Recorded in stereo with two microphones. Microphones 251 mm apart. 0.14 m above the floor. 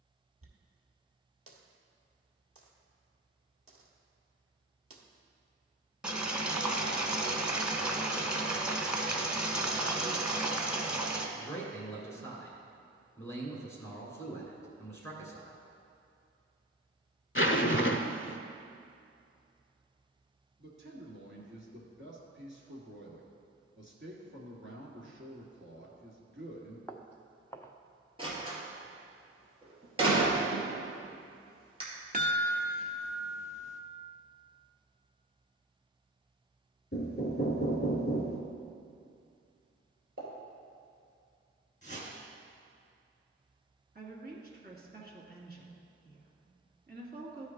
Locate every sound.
0.4 s a dropped coin: 65° right (ahead or behind), 1.2 m
6.0 s boiling: 5° right (ahead or behind), 0.9 m
11.3 s a man speaking: 10° left (ahead or behind), 2.0 m
17.4 s a zipper: 50° left (ahead or behind), 0.6 m
20.6 s a man speaking: 50° right (ahead or behind), 1.9 m
26.9 s footsteps: 10° left (ahead or behind), 0.8 m
28.2 s a door slam: 20° right (ahead or behind), 2 m
32.1 s a chime: 35° right (ahead or behind), 1.0 m
36.9 s knocking: 45° left (ahead or behind), 2 m
40.2 s a pop: 55° right (ahead or behind), 3 m
41.8 s a whoosh: 30° left (ahead or behind), 1.9 m
44.0 s a woman speaking: 40° right (ahead or behind), 1.7 m